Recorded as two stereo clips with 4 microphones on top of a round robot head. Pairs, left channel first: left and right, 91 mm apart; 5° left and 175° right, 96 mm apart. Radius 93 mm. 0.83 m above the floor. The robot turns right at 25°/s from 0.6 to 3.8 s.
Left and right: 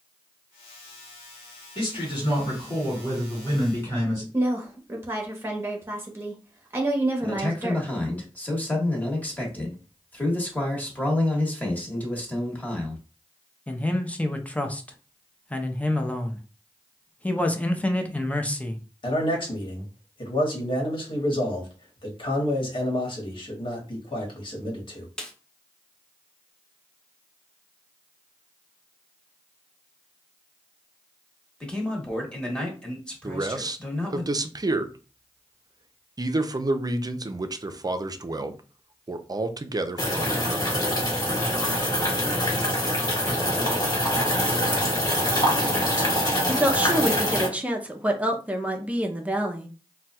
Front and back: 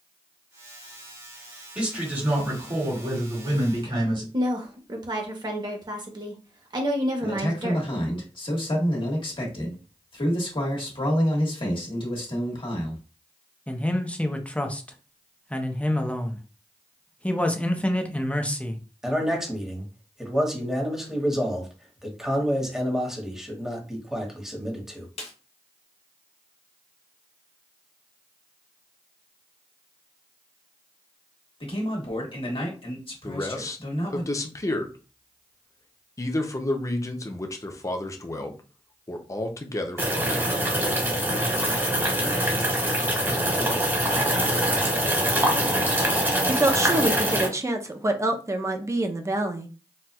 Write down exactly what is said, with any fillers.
History does not record whether the women became as... No, replied her friend very placidly. I know you never mind. An attack from behind, so sudden and unexpected, threw the squire sprawling on his face into a stone pile. In him she would trust, and in him alone. He was infinite in mercy. At our next meeting, it was unanimously resolved that Conway's animosity should not be quietly submitted to. They came on board in the night and surprised her, rest though not have disappeared, either from the regions in which their fathers dwelled, or altogether from the We felt sure we could get a chance at what elk there might be in the valley.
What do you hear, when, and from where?
1.8 s a man speaking: 105° left, 2.5 m; by 4.2 s 155° left, 2.5 m
4.3 s a woman speaking: 150° right, 0.9 m
7.2 s a man speaking: 20° left, 1.4 m
13.7 s a man speaking: 50° left, 0.6 m
19.0 s a man speaking: 100° left, 1.3 m
25.2 s a snare drum: 10° left, 0.6 m
31.6 s a man speaking: 10° left, 1.4 m
33.2 s a man speaking: 50° right, 0.5 m
40.0 s boiling: 120° left, 1.6 m
46.5 s a woman speaking: 150° right, 0.5 m